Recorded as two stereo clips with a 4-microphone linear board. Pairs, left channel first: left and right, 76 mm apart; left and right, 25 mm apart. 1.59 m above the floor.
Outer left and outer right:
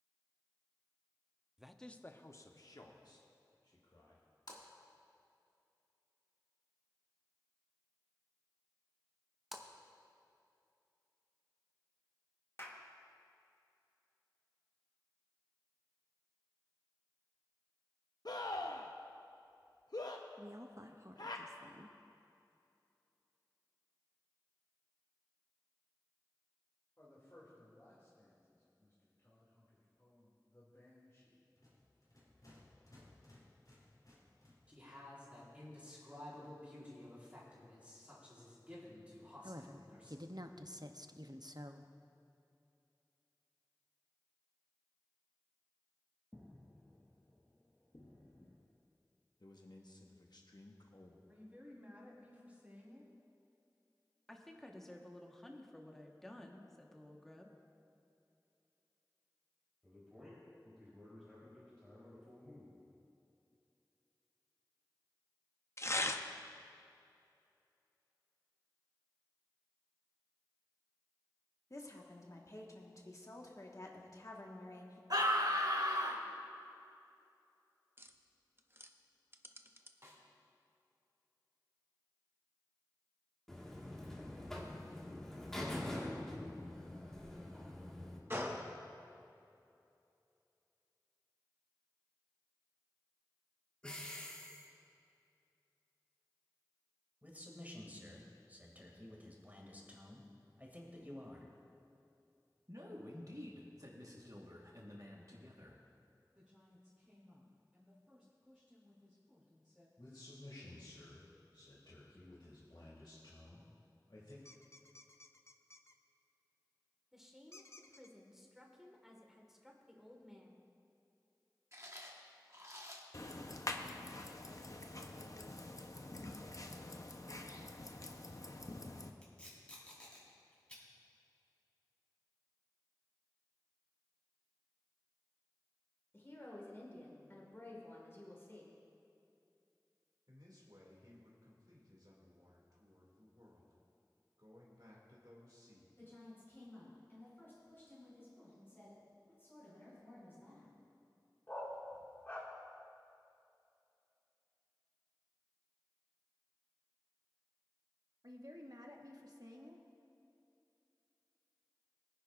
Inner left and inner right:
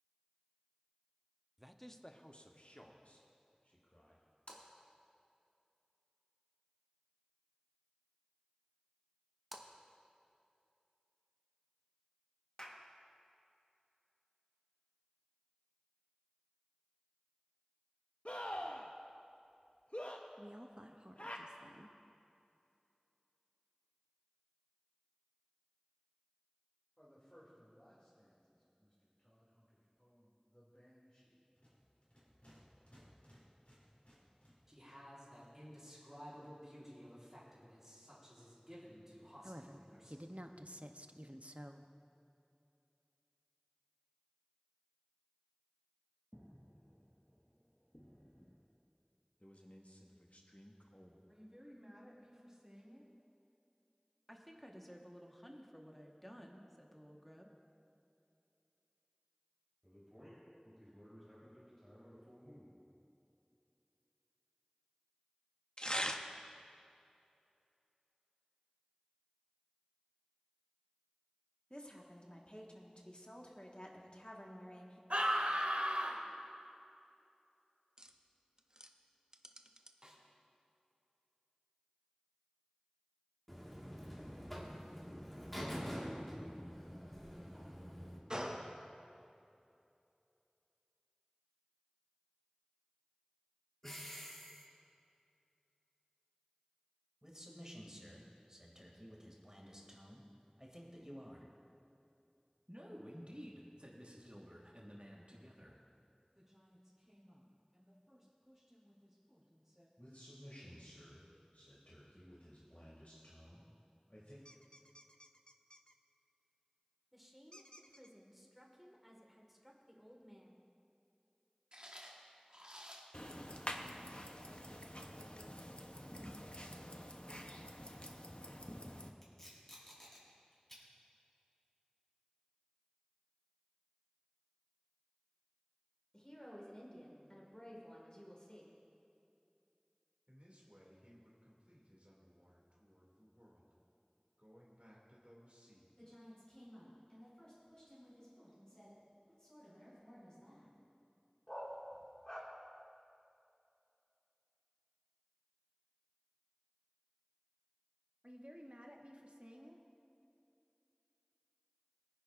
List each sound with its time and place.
1.6 s a man speaking: 10° right (ahead or behind), 0.6 m; by 4.2 s 75° left (ahead or behind), 2 m
4.5 s a splash: 60° left (ahead or behind), 1.7 m
9.5 s a splash: centre (ahead or behind), 1.0 m
12.6 s a clap: 35° left (ahead or behind), 1.1 m
18.2 s a scream: 60° left (ahead or behind), 0.6 m
20.4 s a woman speaking: 40° right (ahead or behind), 0.5 m
27.0 s a man speaking: 40° left (ahead or behind), 2.5 m
31.6 s a rattle: 55° left (ahead or behind), 4.5 m
34.7 s a man speaking: 15° right (ahead or behind), 4.5 m
39.4 s a woman speaking: 60° right (ahead or behind), 0.6 m
46.3 s footsteps: 10° left (ahead or behind), 1.9 m; by 48.6 s 40° left (ahead or behind), 3 m
49.4 s a man speaking: 65° left (ahead or behind), 1.0 m
51.3 s a woman speaking: 20° right (ahead or behind), 3.5 m
54.3 s a woman speaking: 5° left (ahead or behind), 1.2 m
59.8 s a man speaking: 5° left (ahead or behind), 3.5 m
65.8 s tearing paper: 40° left (ahead or behind), 0.6 m
71.7 s a woman speaking: 45° left (ahead or behind), 1.4 m
75.1 s a scream: 60° right (ahead or behind), 2.0 m
78.0 s tapping: 30° right (ahead or behind), 0.6 m
80.0 s a snare drum: 40° right (ahead or behind), 2.5 m
83.5 s a buzzer: 5° left (ahead or behind), 1.6 m
88.3 s a gunshot: 30° right (ahead or behind), 1.2 m
93.8 s breathing: 15° left (ahead or behind), 1.2 m
97.2 s a man speaking: 25° right (ahead or behind), 2.5 m
102.7 s a man speaking: 50° right (ahead or behind), 1.3 m
106.3 s a woman speaking: centre (ahead or behind), 3.5 m
110.0 s a man speaking: 85° left, 2 m
114.5 s a squeak: 40° left (ahead or behind), 0.5 m
117.1 s a woman speaking: 5° right (ahead or behind), 1.5 m
121.7 s chewing: 40° right (ahead or behind), 1.3 m
123.1 s ticking: 50° left (ahead or behind), 0.7 m
129.2 s tape being pulled: 15° left (ahead or behind), 3.5 m
136.1 s a woman speaking: 35° left (ahead or behind), 1.7 m
140.3 s a man speaking: 60° right (ahead or behind), 2.5 m
146.0 s a woman speaking: 30° left (ahead or behind), 4.5 m
151.5 s a dog barking: 25° left (ahead or behind), 1.4 m
158.2 s a woman speaking: 55° right (ahead or behind), 1.3 m